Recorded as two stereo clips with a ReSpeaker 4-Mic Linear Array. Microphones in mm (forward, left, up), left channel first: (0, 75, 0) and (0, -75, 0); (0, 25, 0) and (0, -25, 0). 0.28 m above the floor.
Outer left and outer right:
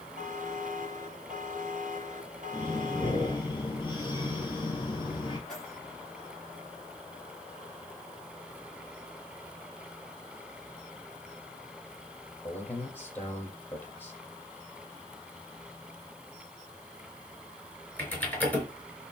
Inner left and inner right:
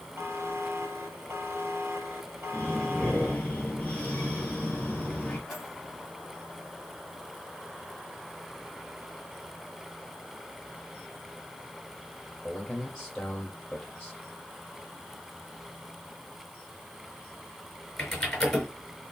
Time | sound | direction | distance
0.2 | a buzzer | 60° right (ahead or behind) | 2 m
2.5 | breathing | 30° left (ahead or behind) | 5.5 m
5.5 | keys jangling | centre (ahead or behind) | 8 m
12.4 | a man speaking | 10° left (ahead or behind) | 7.5 m
18.0 | typing on a keyboard | 10° left (ahead or behind) | 5 m